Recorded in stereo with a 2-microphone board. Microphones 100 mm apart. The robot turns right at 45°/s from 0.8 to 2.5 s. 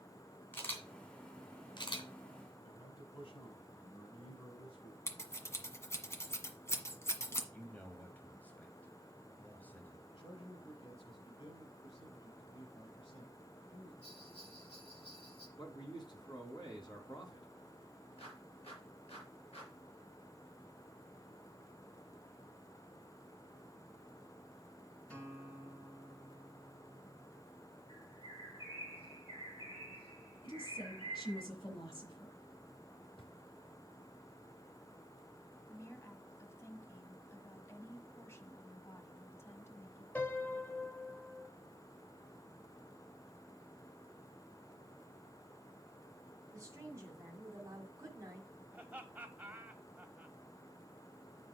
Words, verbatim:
to push on. Remember this week. You know what to expect. Yes. Charging briquettes was different percent to twenty-five percent. What we used to throw away is our profit. It is said she was a philosopher. The mere act of thinking about any portion of your body will tend to make it. The stranger then with a loud good night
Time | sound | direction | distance
0.5 | a camera shutter | 20° left (ahead or behind) | 2.5 m
2.6 | a man speaking | 70° left (ahead or behind) | 5.5 m
5.1 | scissors | 25° left (ahead or behind) | 1.6 m
7.5 | a man speaking | 15° left (ahead or behind) | 1.2 m
10.1 | a man speaking | 70° left (ahead or behind) | 5.5 m
14.0 | a bell | 70° left (ahead or behind) | 6.5 m
15.6 | a man speaking | 45° left (ahead or behind) | 3 m
18.2 | a clap | 75° left (ahead or behind) | 4 m
25.1 | a guitar | 10° left (ahead or behind) | 3 m
27.9 | a bird | 80° left | 3 m
30.4 | a woman speaking | 55° left (ahead or behind) | 3 m
33.2 | a drawer | 60° left (ahead or behind) | 1.4 m
35.7 | a woman speaking | 25° left (ahead or behind) | 1.2 m
40.1 | a piano | 15° left (ahead or behind) | 1.3 m
46.5 | a woman speaking | 30° right (ahead or behind) | 1.9 m
48.7 | laughter | 15° right (ahead or behind) | 1.3 m